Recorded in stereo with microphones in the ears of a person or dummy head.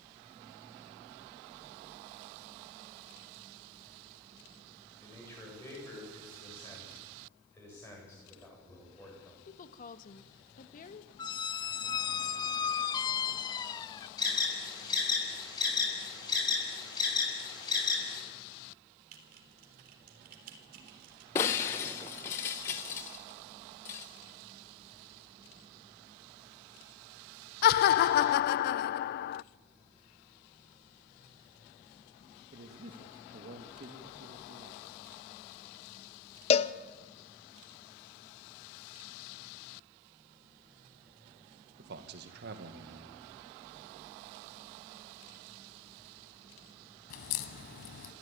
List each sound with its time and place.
5.0 s a man speaking: 10° left (ahead or behind), 9 m
9.5 s a woman speaking: 45° left (ahead or behind), 1.5 m
11.2 s a squeak: 25° left (ahead or behind), 0.7 m
14.2 s an alarm: 20° left (ahead or behind), 7.5 m
19.1 s typing on a keyboard: 65° right (ahead or behind), 3.5 m
21.4 s breaking glass: 10° left (ahead or behind), 0.6 m
27.6 s laughter: 50° left (ahead or behind), 0.5 m
32.5 s a man speaking: 40° right (ahead or behind), 2 m
36.5 s a cowbell: 35° left (ahead or behind), 0.9 m
41.8 s a man speaking: 70° right (ahead or behind), 2 m
47.1 s a crack: 50° left (ahead or behind), 2 m